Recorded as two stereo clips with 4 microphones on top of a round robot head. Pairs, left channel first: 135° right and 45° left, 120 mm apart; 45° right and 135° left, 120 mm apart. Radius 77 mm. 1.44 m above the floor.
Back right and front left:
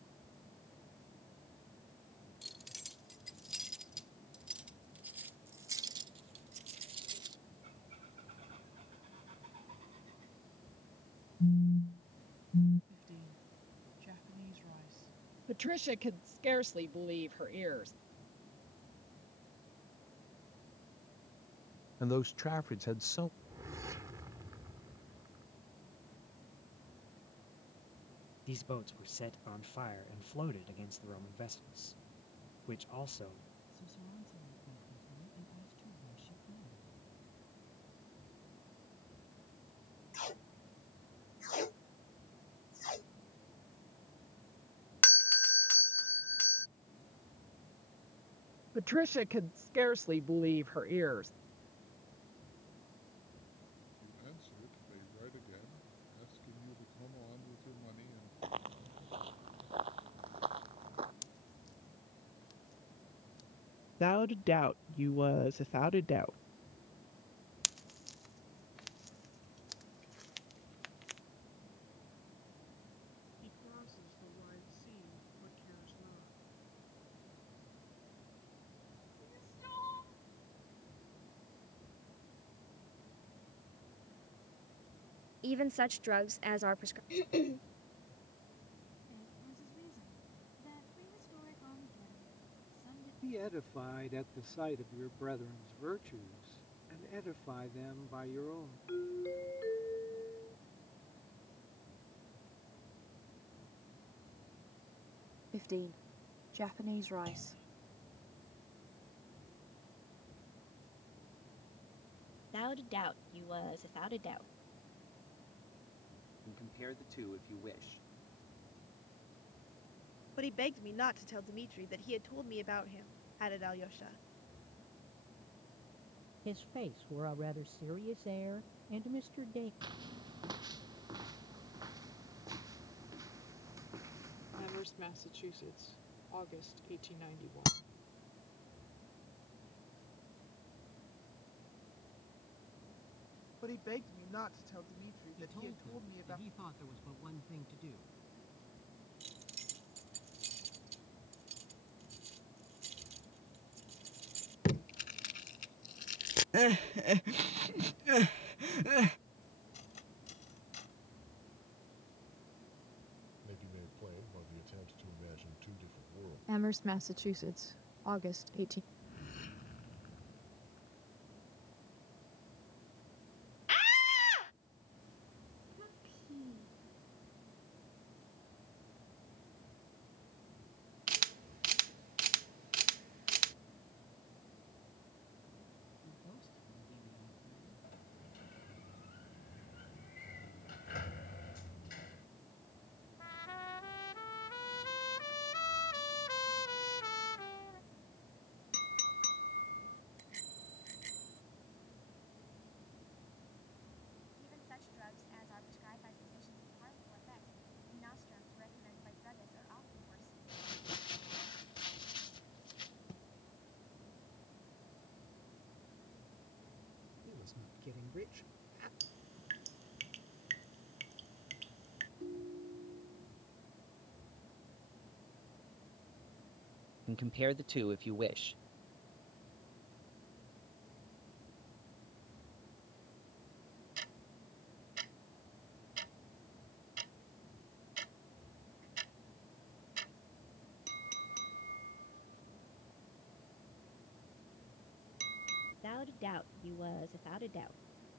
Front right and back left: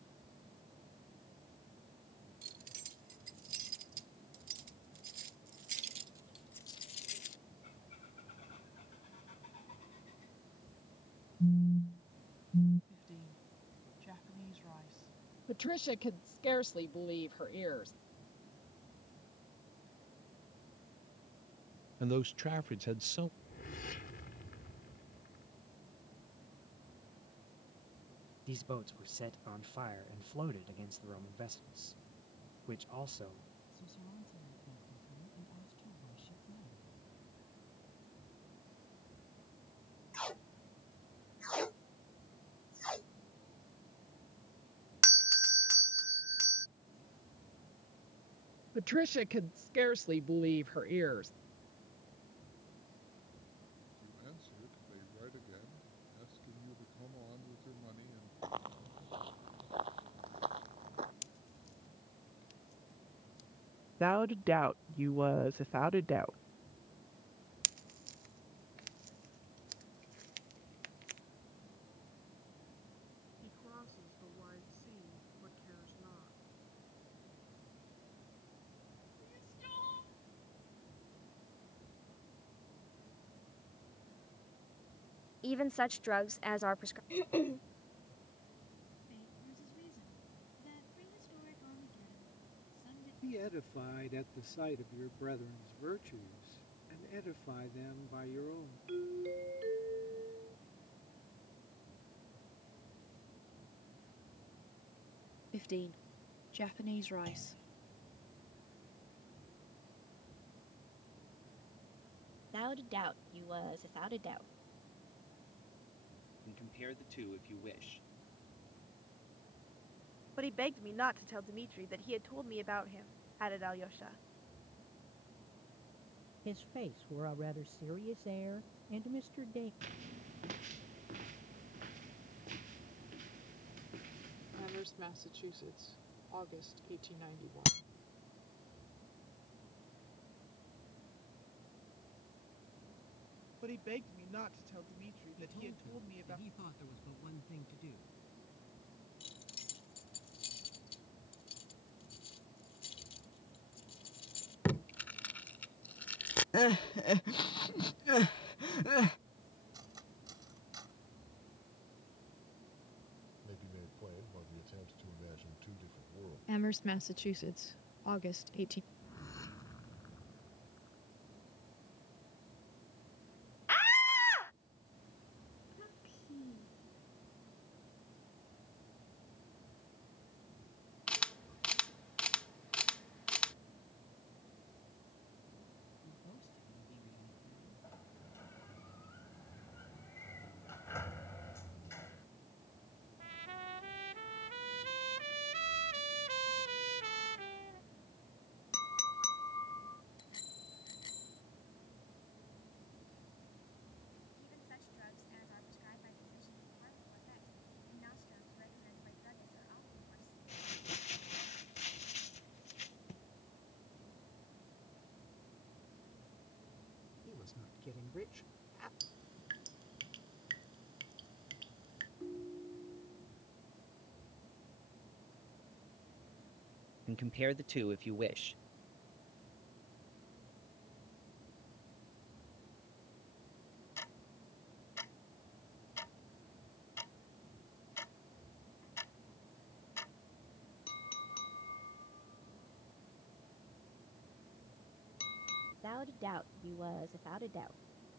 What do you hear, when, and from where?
2.4 s keys jangling: 135° left; by 7.4 s 15° right
7.6 s a squeak: straight ahead
11.4 s a phone buzzing: 125° right
12.9 s a woman speaking: 50° left
15.5 s a woman speaking: 10° left
22.0 s a man speaking: 160° left
23.4 s a whoosh: 25° right
28.5 s a man speaking: 175° right
33.7 s a woman speaking: 90° right
40.1 s tape being pulled: 125° right
45.0 s a doorbell: 170° left
48.8 s a woman speaking: 115° left
53.8 s a man speaking: 175° right
58.4 s running footsteps: 75° left; by 61.1 s 90° left
61.2 s a pop: 75° right
64.0 s a woman speaking: 150° right
67.6 s a pop: 135° left
73.4 s a woman speaking: 155° right
79.2 s crying: 65° right
85.4 s a woman speaking: 40° left
87.1 s throat clearing: 120° right
89.1 s a woman speaking: 65° right
93.2 s a man speaking: 50° right
98.9 s a doorbell: 160° left
105.5 s a woman speaking: 25° right
107.3 s a clunk: 90° left
112.5 s a woman speaking: straight behind
116.5 s a man speaking: 70° right
120.4 s a woman speaking: 150° right
126.5 s a man speaking: 90° left
129.8 s footsteps: 100° left; by 134.8 s 110° left
134.6 s a woman speaking: 175° right
137.7 s breaking glass: 75° right
143.6 s a woman speaking: 165° left
145.4 s a man speaking: 50° right
149.2 s keys jangling: 5° left
154.7 s tape being pulled: 120° right
156.5 s crying: 10° left
159.7 s cutlery clinking: 165° right
163.4 s a man speaking: 85° left
166.5 s a woman speaking: 20° right
168.9 s a whoosh: 110° right
173.7 s a scream: 115° right
175.6 s a child speaking: 5° right
181.1 s a camera shutter: 35° left
186.0 s a man speaking: 80° right
187.8 s a sliding door: 115° right
193.2 s a trumpet: 165° left
198.7 s a clink: 110° right
200.2 s a bicycle bell: 10° left
204.4 s a woman speaking: 45° right
210.5 s crumpling: 80° right
217.3 s a woman speaking: 40° left
219.0 s dripping: 80° left
222.2 s a ringtone: 55° left
227.1 s a man speaking: 95° left
234.0 s ticking: 25° left
240.9 s a clink: 5° left
245.8 s a woman speaking: 165° right